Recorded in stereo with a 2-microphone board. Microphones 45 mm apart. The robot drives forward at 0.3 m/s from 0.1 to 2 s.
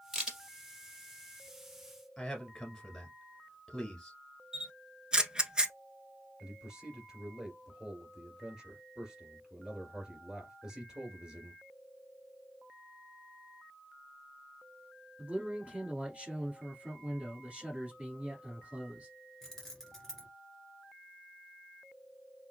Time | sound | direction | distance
0.1 | a crack | 10° right (ahead or behind) | 2.5 m
2.2 | a man speaking | 5° left (ahead or behind) | 1.5 m
4.5 | a camera shutter | 20° right (ahead or behind) | 0.6 m
6.4 | a man speaking | 10° right (ahead or behind) | 2 m
15.2 | a man speaking | 25° right (ahead or behind) | 2 m
19.4 | keys jangling | 10° left (ahead or behind) | 1.2 m